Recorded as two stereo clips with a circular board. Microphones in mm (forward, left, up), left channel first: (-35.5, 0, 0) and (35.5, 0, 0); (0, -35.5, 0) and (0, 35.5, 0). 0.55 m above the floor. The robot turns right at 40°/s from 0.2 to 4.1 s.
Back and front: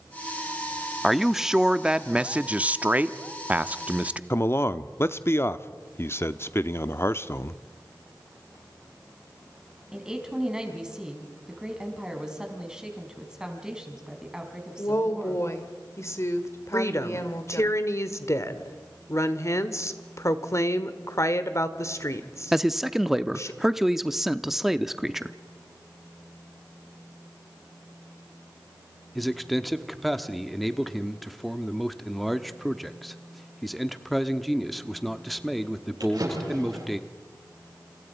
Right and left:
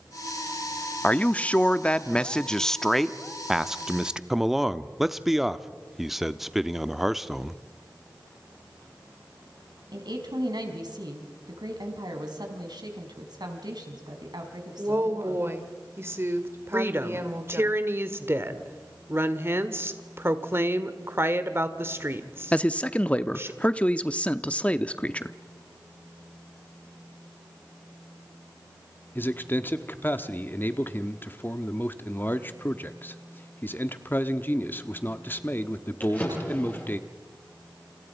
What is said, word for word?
"Are you sure that message is straight?" asked Mister "Come along, let's be off," he said, spitting on the hearthstone. In eight twenty-nine B C, the great empire was suddenly shaken to its foundations by the outbreak of civil war. "Whoa, boy," he soothed. "Freedom. Tyranny is dead. Run hence, proclaim, cry it about the streets." As his second labor, Hercules was sent to slay this creature. His extensive capacity enabled him to form the most enlarged projects. His enterprising genius was not dismayed with the boldest and most dangerous.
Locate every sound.
1.0 s a man speaking: 90° right, 0.6 m; by 4.2 s 30° left, 0.6 m
4.3 s a man speaking: 175° left, 0.7 m
9.9 s a woman speaking: 80° left, 4 m
14.8 s a woman speaking: 140° left, 2.5 m
16.7 s a woman speaking: 140° left, 1.6 m
22.5 s a man speaking: 80° right, 0.6 m
29.1 s a man speaking: 95° right, 1.0 m
36.0 s a drawer: 25° right, 9 m